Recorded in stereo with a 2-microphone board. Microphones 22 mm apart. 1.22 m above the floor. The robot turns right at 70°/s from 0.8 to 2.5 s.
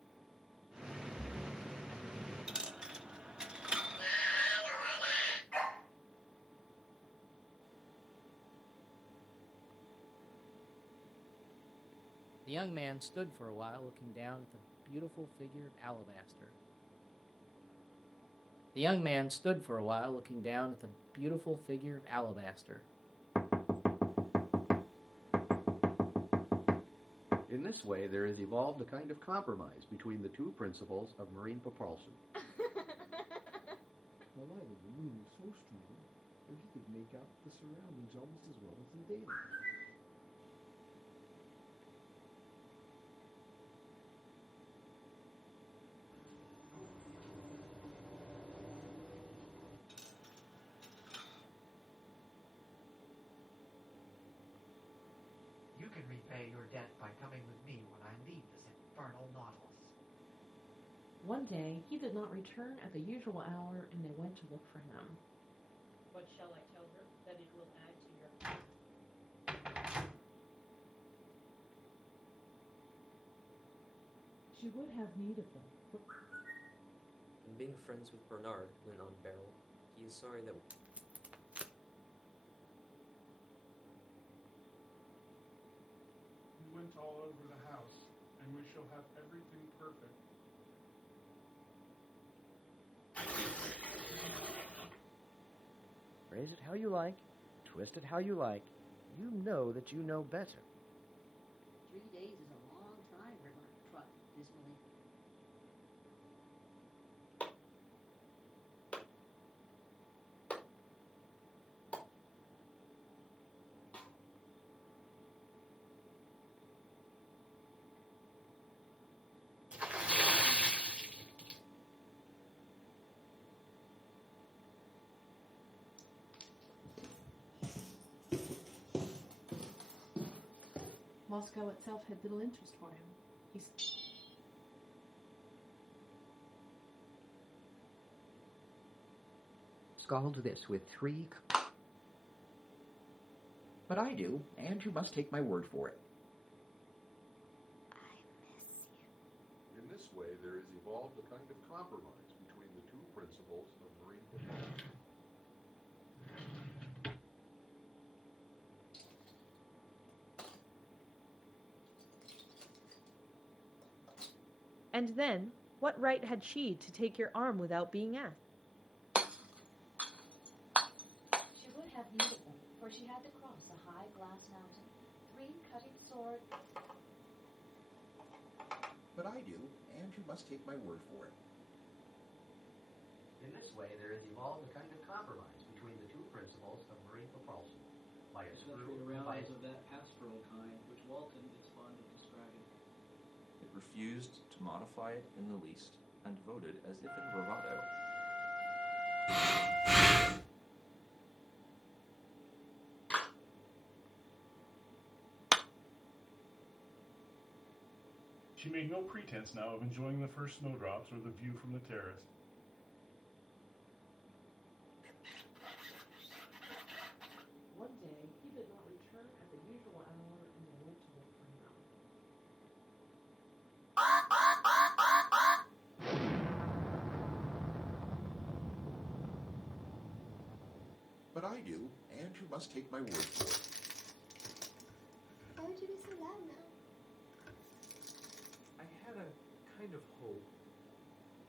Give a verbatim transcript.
The young man stood for a while looking down at the beautiful figure of Alabaster. The young man stood for a while looking down at the beautiful figure of Alabaster. In this way, there has evolved a kind of compromise between the two principles of marine propulsion. Well, I the moon is so strong that you could make out the surroundings almost as well as in daylight. You can repay your debt by coming with me when I leave this infernal Nautilus. One day, he did not return at the usual hour, and they went to look for him. What shall I tell her? That it will add to your... She would have need of them. And being friends with Bernard, went on Beryl, he is sorry that... We went all over the house, and we shall have everything perfect. Raise it how you like, twist it how you like. You know that you know better. Three days is a long time, remarked Trot dismally. Moscow itself had little interest for him. He's... Scald this with three... But I do, and you must take my word for it. I miss you. In this way, there has evolved a kind of compromise between the two principles of marine propulsion. And then, what right had she to take your arm without being asked? She would have need of them, for she had to cross a high glass mountain, three cutting swords. But I do, and you must take my word for it. In this way, there has evolved a kind of compromise between the two principles of marine propulsion. By a screw, by a... of that pastoral kind, which Walton is fond of describing. It refused to modify it in the least, and voted as if in bravado. She made no pretense now of enjoying the first snowdrops or the view from the terrace. One day, he did not return at the usual hour, and they went to look for him. But I do, and you must take my word for it. Why would you be so loud now? I had a kind of hope.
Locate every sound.
1.2 s a splash: 30° right, 5 m; by 1.7 s 5° left, 5 m
2.5 s a dropped coin: 40° right (ahead or behind), 0.8 m
4.0 s a shout: 70° left (ahead or behind), 4.5 m
5.5 s a dog barking: 70° left (ahead or behind), 9 m
12.5 s a man speaking: 15° left (ahead or behind), 0.6 m
18.8 s a man speaking: 10° right (ahead or behind), 1.0 m
23.4 s knocking: 25° left (ahead or behind), 1.3 m
27.5 s a man speaking: 85° right, 1.6 m
32.3 s laughter: 60° left (ahead or behind), 1.8 m
34.4 s a man speaking: 70° right (ahead or behind), 1.3 m
39.3 s a bird: 80° left, 9 m
46.1 s a sliding door: 50° left (ahead or behind), 5 m
49.9 s a dropped coin: 30° left (ahead or behind), 2 m
55.7 s a man speaking: 75° left (ahead or behind), 8.5 m
61.2 s a woman speaking: 70° left (ahead or behind), 1.6 m
66.1 s a woman speaking: 55° left (ahead or behind), 5.5 m
68.4 s a cupboard door: 45° right (ahead or behind), 3 m
74.5 s a woman speaking: 65° left (ahead or behind), 1.9 m
76.1 s a bird: centre (ahead or behind), 1.4 m
77.5 s a man speaking: centre (ahead or behind), 1.5 m
80.7 s tape being pulled: 80° right, 1.0 m
86.6 s a man speaking: 70° left (ahead or behind), 7.5 m
93.1 s tearing paper: 60° left (ahead or behind), 7 m
96.3 s a man speaking: 85° right, 0.5 m
101.9 s a woman speaking: 40° left (ahead or behind), 3.5 m
107.4 s chopping: 80° left, 5 m
113.9 s a snare drum: 75° left (ahead or behind), 4.5 m
119.7 s a splash: 65° right (ahead or behind), 2 m
126.0 s footsteps: 60° left (ahead or behind), 2.5 m; by 131.0 s 60° right (ahead or behind), 3 m
131.3 s a woman speaking: 20° right (ahead or behind), 2 m
133.8 s a bell: 35° left (ahead or behind), 1.2 m
140.0 s a man speaking: 55° right (ahead or behind), 0.8 m
141.5 s a clap: 25° right (ahead or behind), 0.8 m
143.9 s a man speaking: 65° left (ahead or behind), 1.3 m
147.9 s whispering: 55° left (ahead or behind), 0.5 m
149.7 s a man speaking: 55° right (ahead or behind), 3 m
154.3 s a drawer: 50° left (ahead or behind), 3.5 m
158.9 s a dropped coin: 40° left (ahead or behind), 3 m
164.9 s a woman speaking: 40° right (ahead or behind), 0.7 m
169.2 s hammering: 55° right (ahead or behind), 0.8 m
171.5 s a woman speaking: 70° left (ahead or behind), 7 m
176.5 s a running tap: 25° left (ahead or behind), 3 m
179.2 s a man speaking: 25° right (ahead or behind), 1.6 m
183.4 s a man speaking: 70° left (ahead or behind), 9 m
188.5 s a man speaking: 65° left (ahead or behind), 9 m
193.6 s a man speaking: 10° left (ahead or behind), 2.5 m
197.1 s a flute: 65° right (ahead or behind), 3.5 m
199.3 s breathing: 10° left (ahead or behind), 2.0 m
203.1 s a clap: 60° left (ahead or behind), 7 m
205.5 s a clap: 35° left (ahead or behind), 0.9 m
208.6 s a man speaking: 45° right (ahead or behind), 3 m
215.0 s a squeak: 25° right (ahead or behind), 2.5 m
217.7 s a woman speaking: 50° left (ahead or behind), 3.5 m
224.0 s an alarm: 40° right (ahead or behind), 1.6 m
226.0 s an explosion: 30° right (ahead or behind), 0.8 m
231.3 s a man speaking: 20° right (ahead or behind), 2 m
233.1 s crumpling: 30° right (ahead or behind), 1.9 m
238.8 s a man speaking: 25° left (ahead or behind), 3 m